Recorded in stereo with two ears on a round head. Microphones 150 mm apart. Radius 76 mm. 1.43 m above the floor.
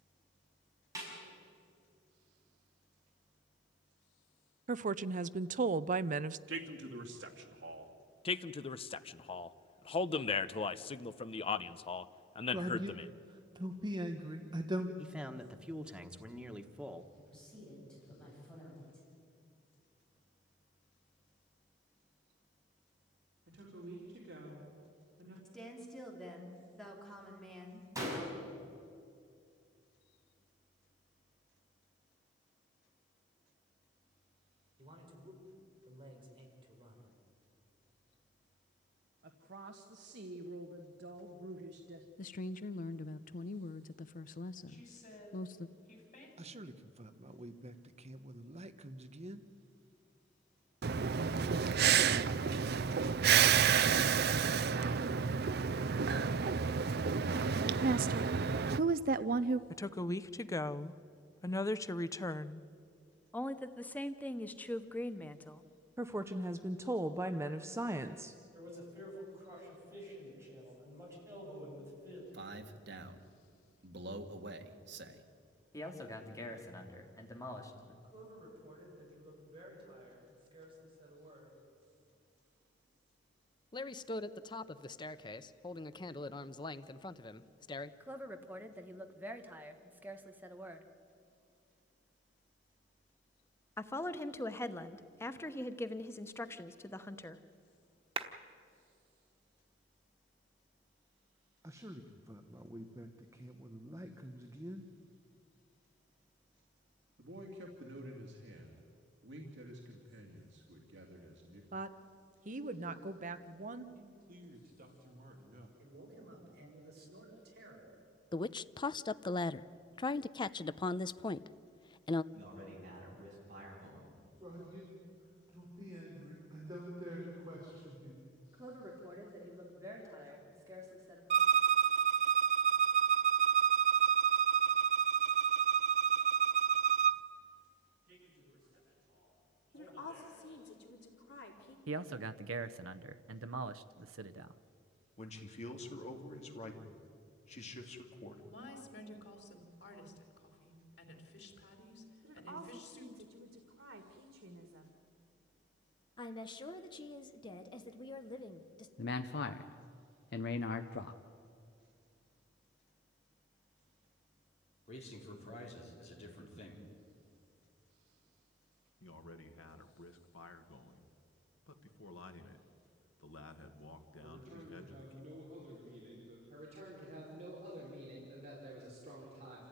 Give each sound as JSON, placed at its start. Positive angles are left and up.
{"t": 0.9, "sound": "a snare drum", "side_deg": -20, "distance_m": 7.0}
{"t": 4.7, "sound": "a woman speaking", "side_deg": -45, "distance_m": 0.5}
{"t": 6.5, "sound": "a man speaking", "side_deg": -80, "distance_m": 2.5}
{"t": 8.2, "sound": "a man speaking", "side_deg": 30, "distance_m": 0.7}
{"t": 12.5, "sound": "a man speaking", "side_deg": -25, "distance_m": 1.3}
{"t": 15.0, "sound": "a man speaking", "side_deg": -5, "distance_m": 1.1}
{"t": 17.1, "sound": "a woman speaking", "side_deg": 5, "distance_m": 10.0}
{"t": 23.5, "sound": "a woman speaking", "side_deg": -70, "distance_m": 3.5}
{"t": 25.4, "sound": "a woman speaking", "side_deg": 0, "distance_m": 3.5}
{"t": 27.9, "sound": "a door slam", "side_deg": -20, "distance_m": 6.0}
{"t": 34.8, "sound": "a man speaking", "side_deg": -30, "distance_m": 4.5}
{"t": 39.2, "sound": "a woman speaking", "side_deg": -70, "distance_m": 1.5}
{"t": 42.2, "sound": "a woman speaking", "side_deg": 50, "distance_m": 0.6}
{"t": 44.7, "sound": "a woman speaking", "side_deg": 45, "distance_m": 8.0}
{"t": 46.4, "sound": "a man speaking", "side_deg": -40, "distance_m": 1.3}
{"t": 50.8, "sound": "breathing", "side_deg": -60, "distance_m": 0.6}
{"t": 57.8, "sound": "a woman speaking", "side_deg": -50, "distance_m": 0.5}
{"t": 59.7, "sound": "a woman speaking", "side_deg": 20, "distance_m": 0.7}
{"t": 63.3, "sound": "a woman speaking", "side_deg": 10, "distance_m": 1.0}
{"t": 66.0, "sound": "a woman speaking", "side_deg": -15, "distance_m": 0.7}
{"t": 68.5, "sound": "a man speaking", "side_deg": -15, "distance_m": 9.5}
{"t": 72.3, "sound": "a man speaking", "side_deg": -70, "distance_m": 1.9}
{"t": 75.7, "sound": "a man speaking", "side_deg": 20, "distance_m": 3.0}
{"t": 78.0, "sound": "a woman speaking", "side_deg": -30, "distance_m": 8.0}
{"t": 83.7, "sound": "a man speaking", "side_deg": 25, "distance_m": 0.8}
{"t": 88.0, "sound": "a woman speaking", "side_deg": -10, "distance_m": 1.8}
{"t": 93.8, "sound": "a woman speaking", "side_deg": 15, "distance_m": 0.9}
{"t": 98.2, "sound": "a clap", "side_deg": -30, "distance_m": 1.1}
{"t": 101.6, "sound": "a man speaking", "side_deg": -15, "distance_m": 1.3}
{"t": 107.2, "sound": "a man speaking", "side_deg": -75, "distance_m": 2.5}
{"t": 111.7, "sound": "a woman speaking", "side_deg": -45, "distance_m": 1.2}
{"t": 114.0, "sound": "a man speaking", "side_deg": -55, "distance_m": 3.0}
{"t": 115.8, "sound": "a man speaking", "side_deg": -65, "distance_m": 7.5}
{"t": 118.3, "sound": "a woman speaking", "side_deg": 25, "distance_m": 0.6}
{"t": 122.3, "sound": "a man speaking", "side_deg": -45, "distance_m": 10.0}
{"t": 124.4, "sound": "a man speaking", "side_deg": -25, "distance_m": 5.5}
{"t": 128.5, "sound": "a woman speaking", "side_deg": -20, "distance_m": 3.5}
{"t": 131.3, "sound": "a violin", "side_deg": -40, "distance_m": 0.5}
{"t": 138.1, "sound": "a man speaking", "side_deg": -55, "distance_m": 9.5}
{"t": 139.7, "sound": "a woman speaking", "side_deg": 70, "distance_m": 4.0}
{"t": 141.9, "sound": "a man speaking", "side_deg": -85, "distance_m": 0.7}
{"t": 145.2, "sound": "a man speaking", "side_deg": 40, "distance_m": 2.5}
{"t": 148.5, "sound": "a woman speaking", "side_deg": 65, "distance_m": 3.5}
{"t": 152.2, "sound": "a woman speaking", "side_deg": -75, "distance_m": 2.0}
{"t": 156.2, "sound": "a woman speaking", "side_deg": 25, "distance_m": 1.2}
{"t": 159.0, "sound": "a man speaking", "side_deg": 65, "distance_m": 0.8}
{"t": 164.9, "sound": "a man speaking", "side_deg": 40, "distance_m": 5.0}
{"t": 169.0, "sound": "a man speaking", "side_deg": 80, "distance_m": 1.9}
{"t": 174.2, "sound": "a man speaking", "side_deg": -45, "distance_m": 4.0}
{"t": 176.5, "sound": "a man speaking", "side_deg": -40, "distance_m": 5.5}